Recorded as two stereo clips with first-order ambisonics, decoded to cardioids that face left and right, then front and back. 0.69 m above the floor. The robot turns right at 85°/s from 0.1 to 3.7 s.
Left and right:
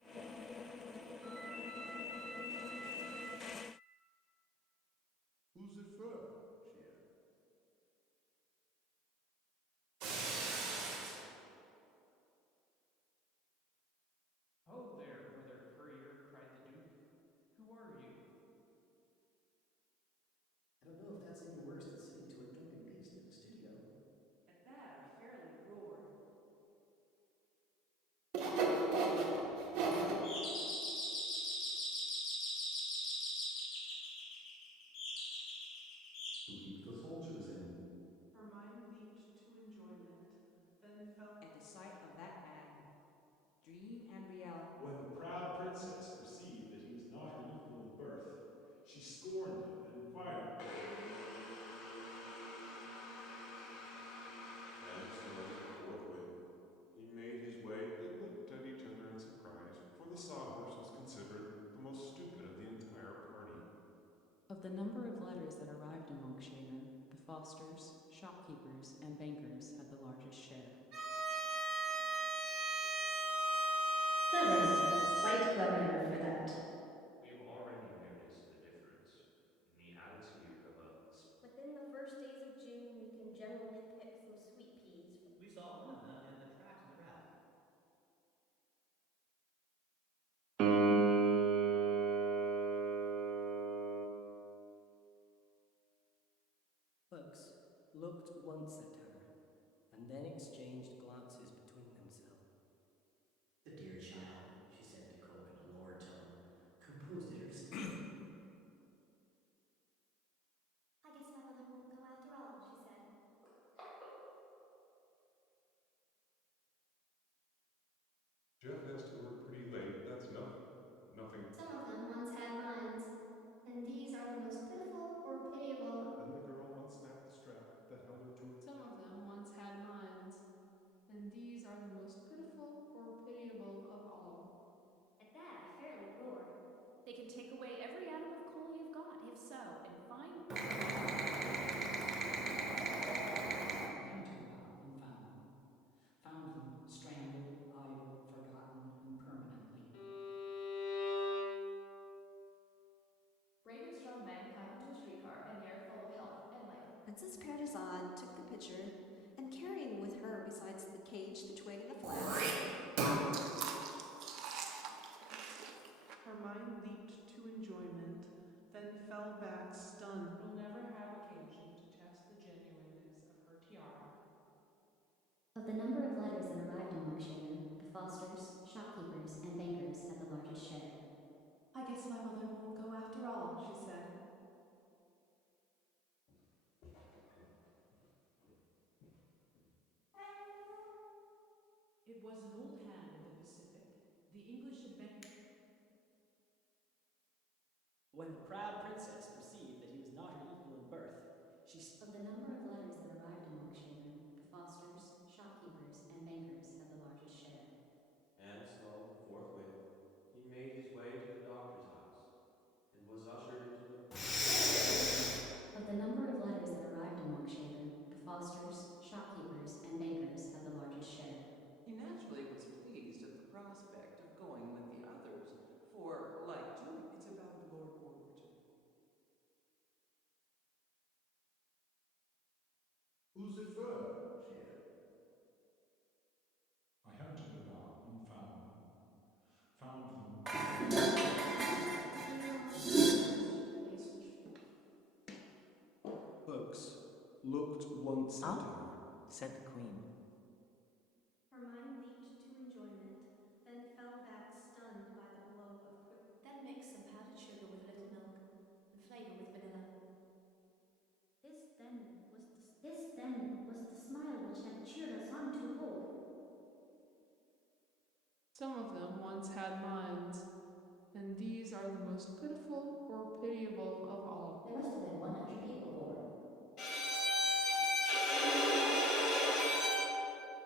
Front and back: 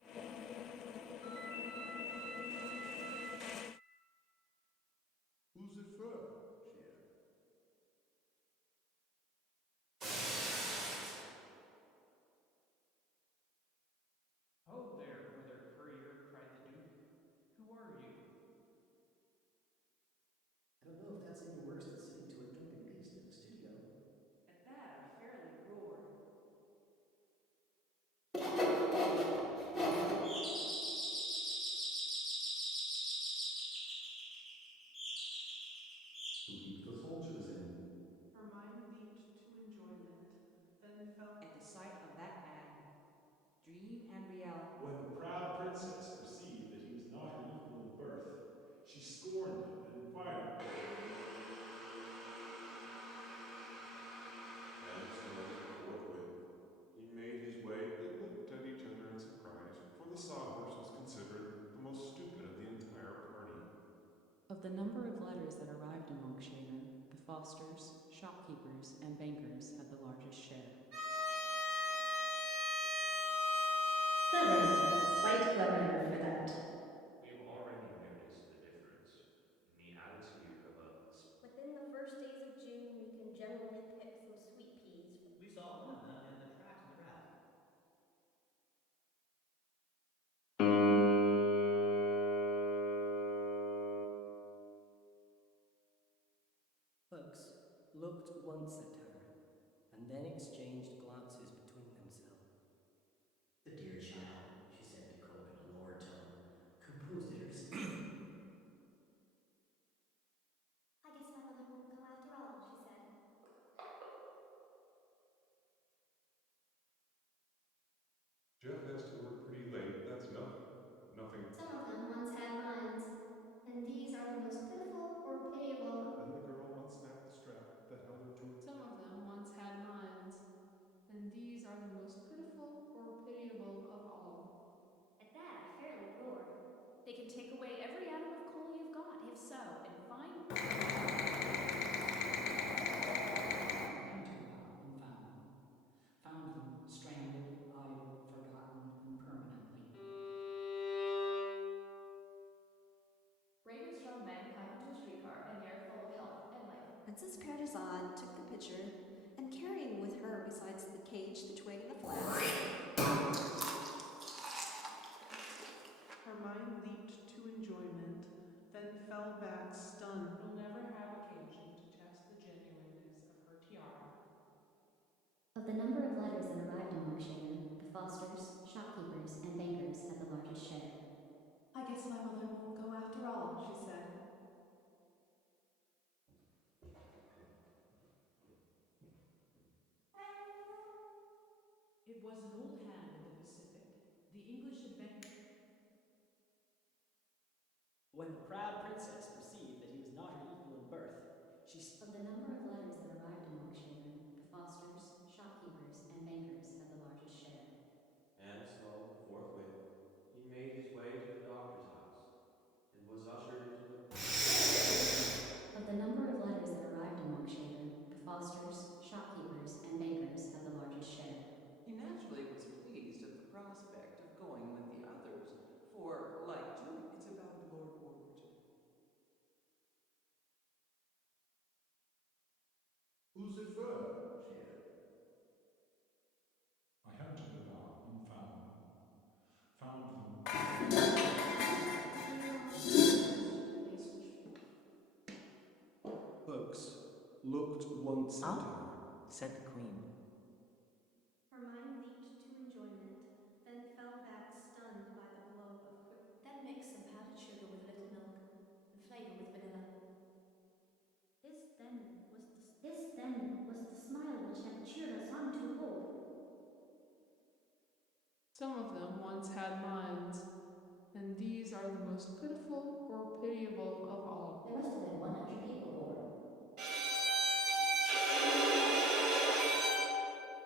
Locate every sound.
1.2 s a ringtone: 25° right, 2.5 m; by 3.4 s 165° left, 2.5 m
5.5 s a man speaking: 60° right, 0.7 m
10.0 s breaking glass: 115° right, 1.3 m
14.7 s a man speaking: 40° left, 1.3 m
20.8 s a man speaking: 130° left, 1.7 m
24.5 s a woman speaking: 130° right, 1.2 m
28.3 s sawing: 85° right, 1.3 m
30.2 s a doorbell: 85° left, 2 m
36.5 s a man speaking: 135° right, 2.5 m
38.3 s a woman speaking: 170° right, 2 m
41.4 s a woman speaking: 100° left, 0.7 m
44.8 s a man speaking: 130° left, 2.5 m
50.6 s a blender: 95° left, 1.6 m
54.8 s a man speaking: 110° left, 1.4 m
58.0 s a man speaking: 75° left, 1.1 m
64.5 s a woman speaking: 150° left, 0.6 m
70.9 s a violin: 140° right, 2.5 m
74.3 s a woman speaking: 165° right, 2 m
77.2 s a man speaking: 150° left, 1.7 m
81.4 s a woman speaking: 25° left, 0.8 m
85.4 s a man speaking: 45° right, 2.5 m
90.6 s a piano: 45° right, 0.6 m
97.1 s a man speaking: 85° left, 0.6 m
103.7 s a man speaking: 90° right, 2.5 m
107.7 s throat clearing: 125° left, 0.6 m
111.0 s a woman speaking: 50° right, 1.7 m
113.4 s crushing: 175° right, 2.0 m
118.6 s a man speaking: 105° left, 2 m
121.5 s a woman speaking: 70° right, 2.5 m
126.2 s a man speaking: 125° left, 0.7 m
128.6 s a woman speaking: 110° left, 1.0 m
135.2 s a woman speaking: 160° left, 1.8 m
137.1 s a woman speaking: 80° right, 0.9 m
140.5 s typing on a keyboard: 25° right, 0.9 m
144.0 s a man speaking: 140° left, 2 m
149.9 s a violin: 70° left, 0.8 m
153.7 s a woman speaking: 95° left, 1.2 m
157.1 s a woman speaking: 55° left, 0.7 m
162.0 s throat clearing: 75° right, 1.2 m
163.3 s chewing: 105° right, 0.6 m
166.2 s a woman speaking: 40° right, 0.9 m
170.4 s a woman speaking: 10° right, 1.1 m
175.6 s a woman speaking: 170° right, 0.7 m
181.7 s a woman speaking: 35° right, 0.9 m
186.3 s footsteps: 135° left, 1.8 m; by 189.7 s 105° left, 4 m
190.1 s a cat meowing: 145° left, 2 m
192.1 s a woman speaking: 75° right, 0.8 m
195.2 s a finger snap: 35° left, 0.7 m
198.1 s a man speaking: 65° right, 1.0 m
202.0 s a woman speaking: 110° right, 1.7 m
208.4 s a man speaking: 130° left, 2 m
214.1 s breathing: 140° left, 0.7 m
215.7 s a woman speaking: 165° left, 1.5 m
221.9 s a woman speaking: 115° right, 1.1 m
227.1 s a woman speaking: 75° right, 1.0 m
233.3 s a man speaking: 160° left, 2.5 m
237.0 s a man speaking: 160° right, 2.5 m
240.5 s dishes clattering: 15° right, 0.6 m
242.1 s a woman speaking: 90° right, 1.7 m
244.4 s footsteps: 95° right, 0.8 m; by 246.3 s 110° left, 1.6 m
246.5 s a man speaking: 115° left, 0.7 m
248.4 s a woman speaking: 65° left, 0.5 m
251.5 s a woman speaking: 160° left, 1.7 m
256.4 s a woman speaking: 100° right, 1.4 m
261.4 s a woman speaking: 25° left, 0.9 m
262.8 s a woman speaking: 160° left, 1.1 m
268.6 s a woman speaking: 55° right, 0.7 m
274.6 s a woman speaking: 140° left, 2 m
276.8 s a violin: 145° left, 1.5 m